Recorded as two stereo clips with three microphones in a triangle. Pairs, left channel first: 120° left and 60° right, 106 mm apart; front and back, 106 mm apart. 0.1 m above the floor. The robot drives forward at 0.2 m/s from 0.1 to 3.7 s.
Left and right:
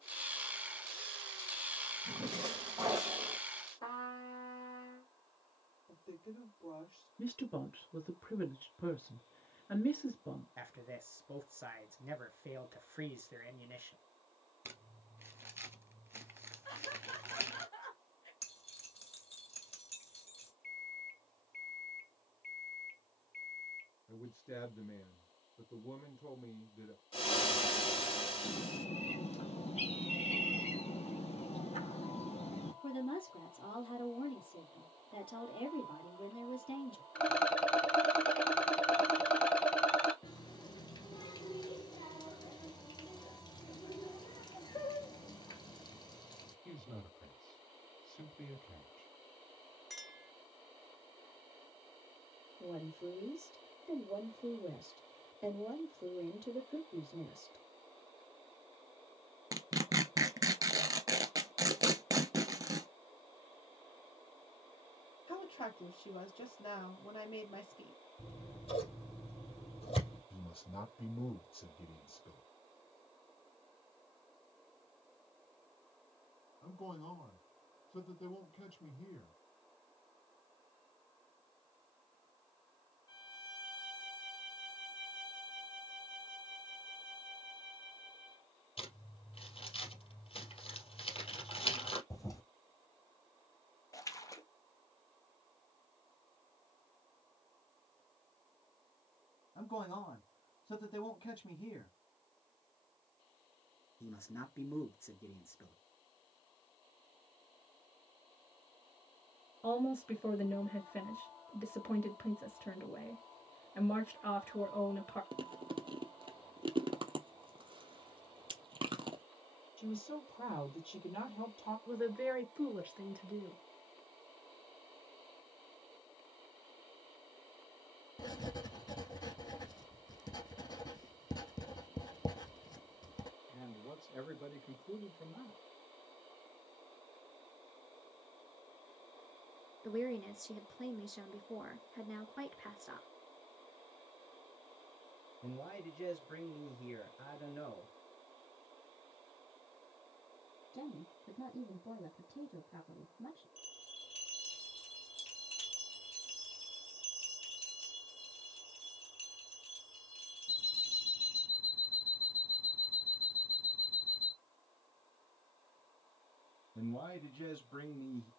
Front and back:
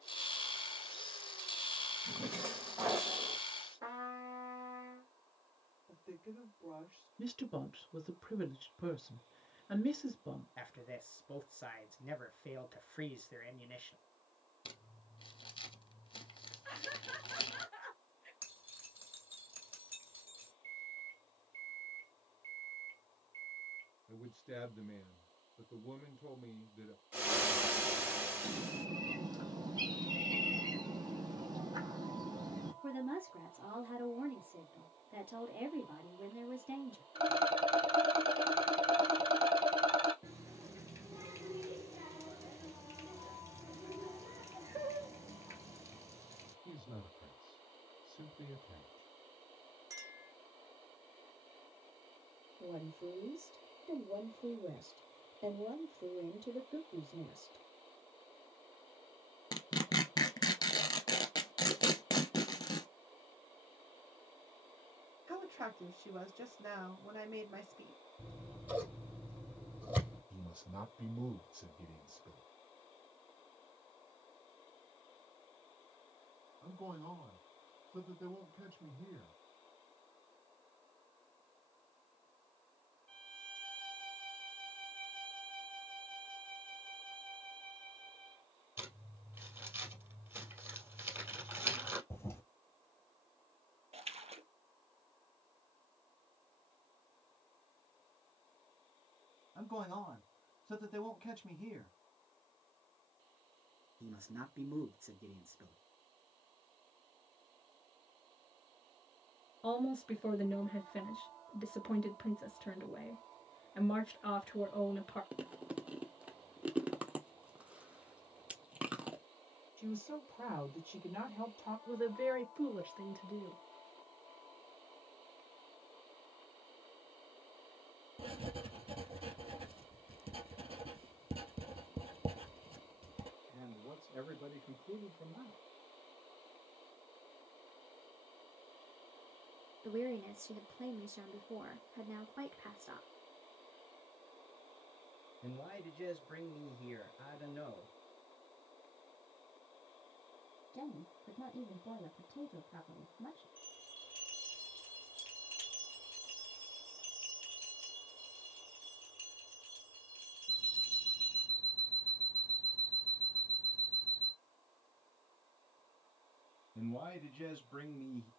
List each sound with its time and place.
2.0 s a splash: 110° right, 1.4 m; by 3.4 s 120° right, 1.5 m
3.8 s a trumpet: 135° left, 1.9 m
5.9 s a woman speaking: 110° left, 2.5 m
7.2 s a woman speaking: 80° left, 1.1 m
10.6 s a man speaking: 55° right, 1.1 m
14.7 s crumpling: straight ahead, 0.6 m
16.6 s laughter: 80° left, 1.7 m
18.4 s keys jangling: 105° left, 2.5 m
20.6 s a microwave: 35° left, 1.1 m
24.1 s a man speaking: 100° left, 1.3 m
27.1 s frying: 110° left, 2.5 m
28.4 s a bird: 125° left, 0.8 m
32.8 s a woman speaking: 110° left, 1.9 m
37.1 s a rattle: 160° right, 0.7 m
40.2 s a running tap: 135° left, 1.0 m
46.6 s a man speaking: 155° right, 2 m
49.9 s a clink: 150° right, 1.2 m
52.6 s a woman speaking: 130° right, 2.0 m
59.5 s tearing paper: 25° right, 0.6 m
65.3 s a woman speaking: 125° left, 2.5 m
68.2 s scissors: 105° left, 3 m
70.3 s a man speaking: 100° left, 2.5 m
76.6 s a man speaking: 110° left, 3 m
83.1 s a violin: 80° left, 1.1 m
88.8 s crumpling: 115° left, 3 m
92.1 s a toilet flushing: 65° left, 1.0 m
93.9 s a splash: straight behind, 0.5 m
99.5 s a man speaking: 80° left, 2.5 m
104.0 s a man speaking: 150° left, 1.1 m
109.6 s a woman speaking: 75° left, 1.3 m
115.3 s chewing: 100° right, 0.6 m
119.8 s a woman speaking: 115° left, 2.5 m
121.9 s a woman speaking: 120° right, 1.2 m
128.2 s writing: 165° left, 0.5 m
133.5 s a man speaking: 145° right, 1.7 m
139.8 s a woman speaking: 150° right, 1.6 m
145.4 s a man speaking: 75° left, 1.6 m
150.7 s a woman speaking: 70° left, 1.7 m
153.6 s a bell: 110° left, 2.5 m
160.5 s an alarm clock: 25° right, 0.7 m
166.8 s a man speaking: 75° left, 2.5 m